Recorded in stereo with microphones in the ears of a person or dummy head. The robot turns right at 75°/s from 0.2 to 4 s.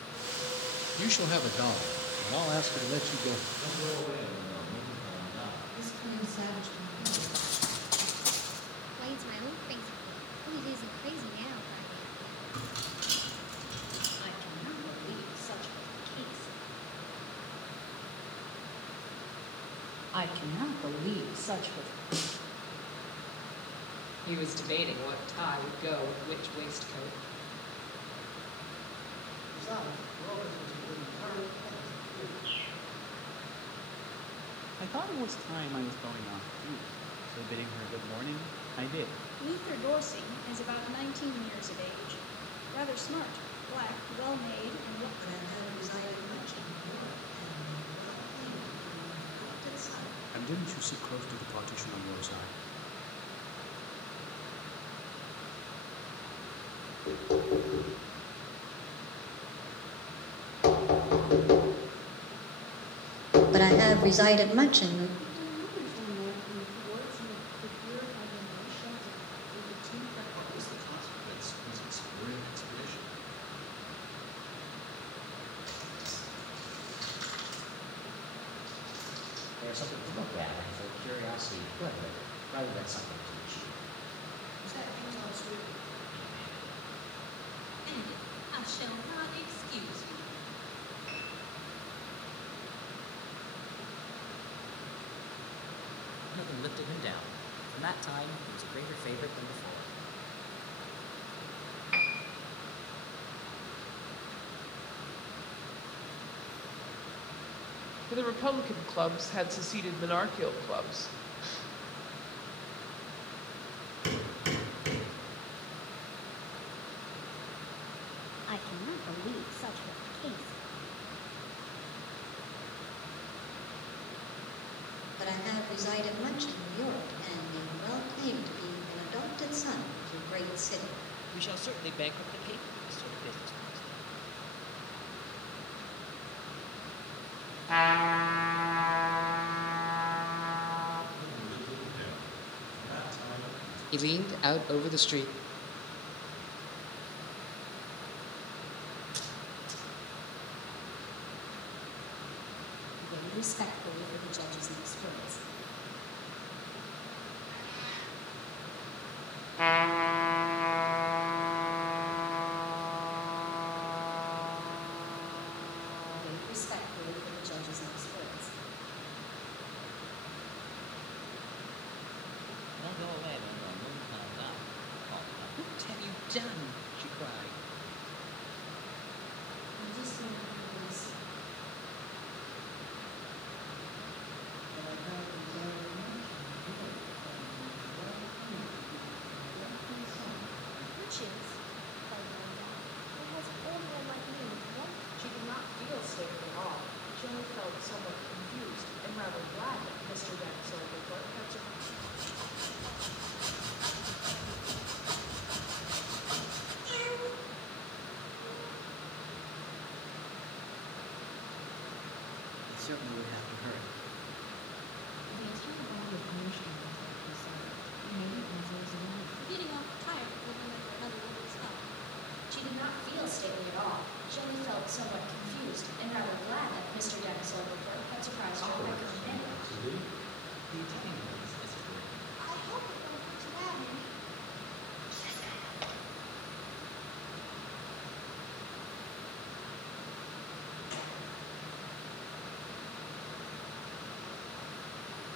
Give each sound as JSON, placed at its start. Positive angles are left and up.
{"t": 1.0, "sound": "a man speaking", "azimuth_deg": 45, "distance_m": 0.6}
{"t": 3.5, "sound": "a man speaking", "azimuth_deg": -40, "distance_m": 4.0}
{"t": 5.8, "sound": "a woman speaking", "side_deg": -70, "distance_m": 4.5}
{"t": 7.0, "sound": "running footsteps", "side_deg": 50, "distance_m": 2.5}
{"t": 9.0, "sound": "a woman speaking", "side_deg": -50, "distance_m": 0.7}
{"t": 12.5, "sound": "a rattle", "side_deg": -85, "distance_m": 3.0}
{"t": 14.2, "sound": "a woman speaking", "side_deg": 45, "distance_m": 2.0}
{"t": 20.1, "sound": "a woman speaking", "side_deg": -15, "distance_m": 1.3}
{"t": 22.1, "sound": "a snare drum", "side_deg": 0, "distance_m": 0.7}
{"t": 24.2, "sound": "a man speaking", "side_deg": 20, "distance_m": 1.8}
{"t": 29.5, "sound": "a man speaking", "side_deg": 10, "distance_m": 2.5}
{"t": 32.4, "sound": "a bird", "side_deg": -85, "distance_m": 3.0}
{"t": 34.8, "sound": "a man speaking", "side_deg": -15, "distance_m": 0.5}
{"t": 39.4, "sound": "a woman speaking", "side_deg": 45, "distance_m": 0.9}
{"t": 45.2, "sound": "a woman speaking", "side_deg": 85, "distance_m": 3.5}
{"t": 50.3, "sound": "a man speaking", "side_deg": 65, "distance_m": 0.9}
{"t": 57.1, "sound": "knocking", "side_deg": 55, "distance_m": 0.7}
{"t": 63.5, "sound": "a woman speaking", "side_deg": -20, "distance_m": 1.1}
{"t": 65.2, "sound": "a woman speaking", "side_deg": -10, "distance_m": 1.6}
{"t": 66.8, "sound": "a woman speaking", "side_deg": -25, "distance_m": 2.0}
{"t": 70.3, "sound": "a man speaking", "side_deg": -65, "distance_m": 2.5}
{"t": 75.7, "sound": "tearing paper", "side_deg": -20, "distance_m": 6.5}
{"t": 79.6, "sound": "a man speaking", "side_deg": -20, "distance_m": 1.2}
{"t": 84.6, "sound": "a man speaking", "side_deg": -45, "distance_m": 4.5}
{"t": 87.8, "sound": "a woman speaking", "side_deg": 80, "distance_m": 2.0}
{"t": 91.1, "sound": "a piano", "side_deg": -55, "distance_m": 2.0}
{"t": 96.3, "sound": "a man speaking", "side_deg": 65, "distance_m": 0.8}
{"t": 101.9, "sound": "a piano", "side_deg": -5, "distance_m": 1.0}
{"t": 108.1, "sound": "a woman speaking", "side_deg": 5, "distance_m": 0.8}
{"t": 111.4, "sound": "a gasp", "side_deg": -20, "distance_m": 3.5}
{"t": 114.0, "sound": "hammering", "side_deg": -70, "distance_m": 4.0}
{"t": 118.5, "sound": "a woman speaking", "side_deg": 35, "distance_m": 0.5}
{"t": 125.2, "sound": "a woman speaking", "side_deg": 65, "distance_m": 2.5}
{"t": 131.3, "sound": "a man speaking", "side_deg": 40, "distance_m": 0.7}
{"t": 137.7, "sound": "a trumpet", "side_deg": 0, "distance_m": 1.8}
{"t": 141.1, "sound": "a man speaking", "side_deg": -75, "distance_m": 5.5}
{"t": 143.9, "sound": "a man speaking", "side_deg": 30, "distance_m": 0.6}
{"t": 149.1, "sound": "a squeak", "side_deg": -40, "distance_m": 1.7}
{"t": 153.0, "sound": "a woman speaking", "side_deg": 90, "distance_m": 2.0}
{"t": 157.5, "sound": "a cat meowing", "side_deg": -30, "distance_m": 6.0}
{"t": 159.6, "sound": "a trumpet", "side_deg": 10, "distance_m": 0.8}
{"t": 166.1, "sound": "a woman speaking", "side_deg": 30, "distance_m": 2.5}
{"t": 172.8, "sound": "a man speaking", "side_deg": -35, "distance_m": 0.7}
{"t": 175.6, "sound": "a man speaking", "side_deg": -10, "distance_m": 0.9}
{"t": 179.8, "sound": "a woman speaking", "side_deg": -55, "distance_m": 2.5}
{"t": 184.7, "sound": "a woman speaking", "side_deg": -30, "distance_m": 2.0}
{"t": 191.0, "sound": "a woman speaking", "side_deg": -30, "distance_m": 0.8}
{"t": 195.2, "sound": "a woman speaking", "side_deg": 10, "distance_m": 2.5}
{"t": 201.8, "sound": "sawing", "side_deg": -25, "distance_m": 1.0}
{"t": 206.8, "sound": "a cat meowing", "side_deg": -35, "distance_m": 3.0}
{"t": 212.7, "sound": "a man speaking", "side_deg": -60, "distance_m": 0.9}
{"t": 215.3, "sound": "a woman speaking", "side_deg": 75, "distance_m": 1.9}
{"t": 219.4, "sound": "a woman speaking", "side_deg": 25, "distance_m": 1.2}
{"t": 222.5, "sound": "a woman speaking", "side_deg": -60, "distance_m": 2.5}
{"t": 228.5, "sound": "a man speaking", "side_deg": -20, "distance_m": 3.5}
{"t": 230.7, "sound": "a man speaking", "side_deg": -35, "distance_m": 3.0}
{"t": 232.4, "sound": "a woman speaking", "side_deg": -20, "distance_m": 3.5}
{"t": 235.1, "sound": "whispering", "side_deg": -5, "distance_m": 4.0}
{"t": 240.9, "sound": "a gunshot", "side_deg": 55, "distance_m": 1.0}